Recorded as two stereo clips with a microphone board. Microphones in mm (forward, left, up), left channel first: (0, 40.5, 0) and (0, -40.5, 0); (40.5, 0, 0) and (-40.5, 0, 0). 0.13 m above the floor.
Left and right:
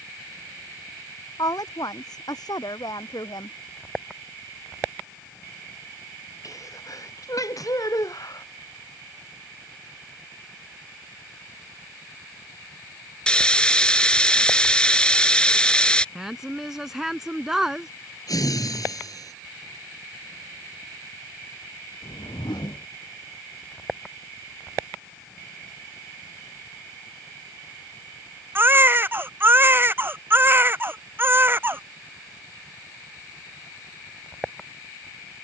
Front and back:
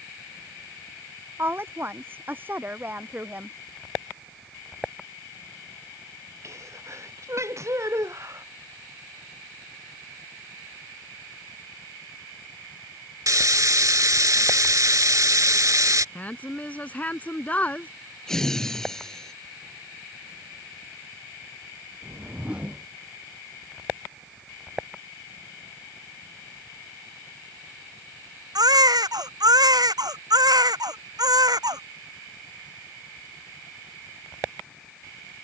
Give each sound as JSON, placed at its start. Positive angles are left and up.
{"t": 1.4, "sound": "a woman speaking", "azimuth_deg": 120}
{"t": 6.4, "sound": "a sneeze", "azimuth_deg": 130}
{"t": 13.3, "sound": "frying", "azimuth_deg": 165}
{"t": 16.1, "sound": "a woman speaking", "azimuth_deg": -15}
{"t": 18.3, "sound": "laughter", "azimuth_deg": 80}
{"t": 22.0, "sound": "a whoosh", "azimuth_deg": 105}
{"t": 28.6, "sound": "a baby crying", "azimuth_deg": -150}